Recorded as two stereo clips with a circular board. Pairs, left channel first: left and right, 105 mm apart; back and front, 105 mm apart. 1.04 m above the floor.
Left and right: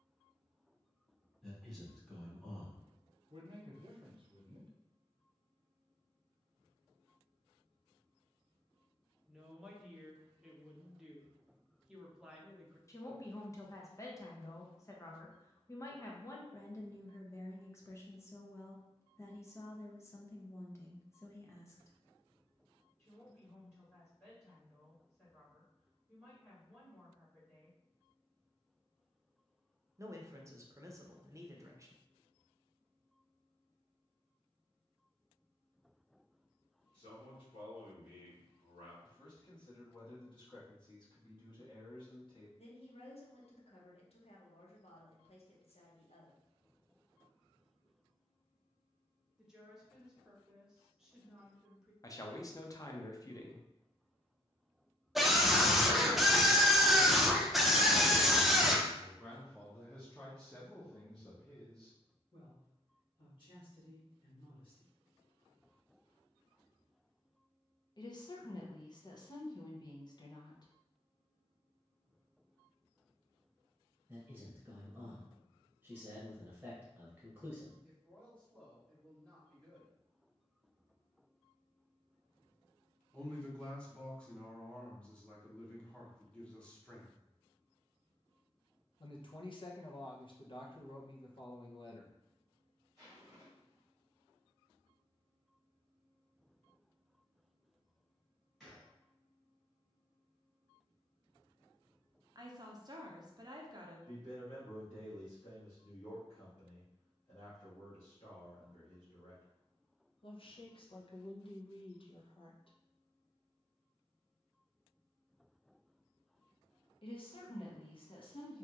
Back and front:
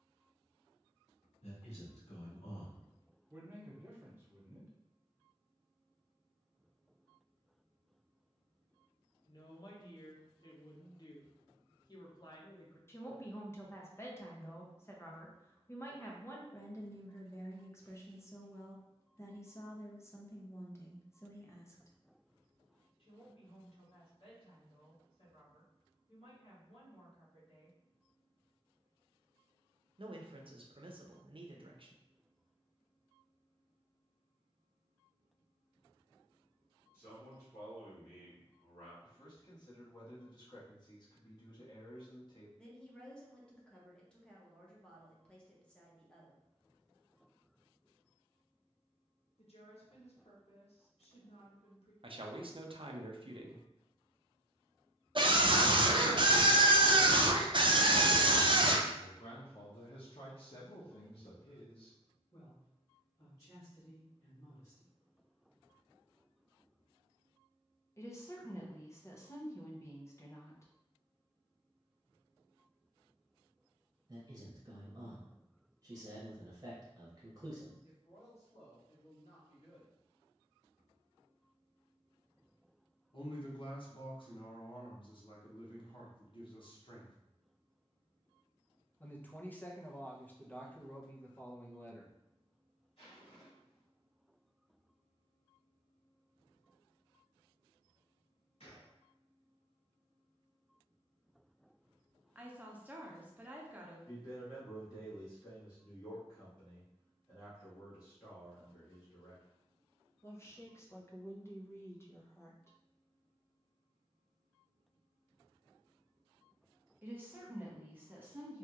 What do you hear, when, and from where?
1.4 s a man speaking: 175° left, 1.4 m
3.3 s a man speaking: 70° right, 0.9 m
9.3 s a woman speaking: 170° right, 0.8 m
12.9 s a woman speaking: 130° left, 0.6 m
16.5 s a woman speaking: 135° left, 0.7 m
23.0 s a woman speaking: 155° left, 2.0 m
30.0 s a man speaking: 30° right, 0.6 m
36.9 s a man speaking: 115° left, 1.5 m
39.0 s a man speaking: 135° left, 1.4 m
42.6 s a woman speaking: 100° left, 1.0 m
49.4 s a woman speaking: 175° right, 1.0 m
52.0 s a man speaking: 30° left, 0.5 m
55.1 s a scream: 5° right, 0.5 m
58.9 s a man speaking: 170° left, 0.7 m
62.3 s a man speaking: 125° left, 1.8 m
68.0 s a woman speaking: 125° left, 0.6 m
74.1 s a man speaking: 30° right, 1.0 m
77.8 s a man speaking: 165° left, 2.0 m
83.1 s a man speaking: 170° left, 1.0 m
89.0 s a man speaking: 110° left, 0.6 m
93.0 s a zipper: 155° left, 1.8 m
98.6 s a gunshot: straight behind, 1.5 m
102.3 s a woman speaking: 70° right, 0.6 m
104.1 s a man speaking: 125° left, 1.3 m
110.2 s a woman speaking: 115° left, 0.6 m
117.0 s a woman speaking: 70° left, 0.7 m